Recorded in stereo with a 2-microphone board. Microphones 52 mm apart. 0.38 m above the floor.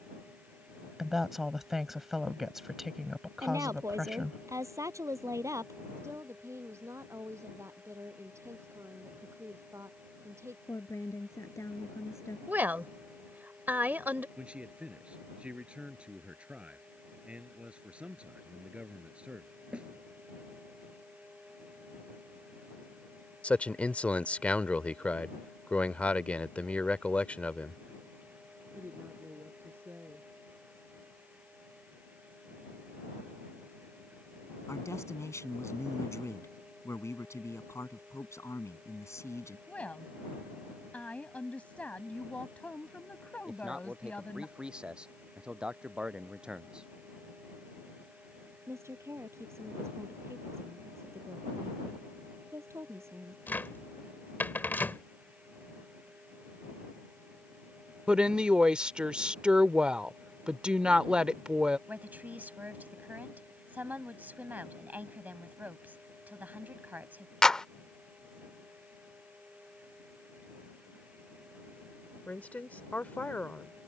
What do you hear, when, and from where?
1.0 s a woman speaking: 5° right (ahead or behind)
3.4 s a woman speaking: 85° right
6.0 s a woman speaking: 65° right (ahead or behind)
10.7 s a woman speaking: 70° left (ahead or behind)
12.5 s a woman speaking: 35° right (ahead or behind)
14.4 s a man speaking: 20° right (ahead or behind)
19.7 s a snare drum: 20° right (ahead or behind)
23.4 s a man speaking: 25° left (ahead or behind)
28.8 s a woman speaking: 50° right (ahead or behind)
34.7 s a man speaking: 70° left (ahead or behind)
39.7 s a woman speaking: 25° left (ahead or behind)
43.5 s a man speaking: 15° right (ahead or behind)
48.7 s a woman speaking: 60° right (ahead or behind)
53.5 s a cupboard door: 40° left (ahead or behind)
58.1 s a woman speaking: 20° right (ahead or behind)
61.9 s a woman speaking: 35° right (ahead or behind)
67.4 s a clap: 10° left (ahead or behind)
72.3 s a woman speaking: 30° left (ahead or behind)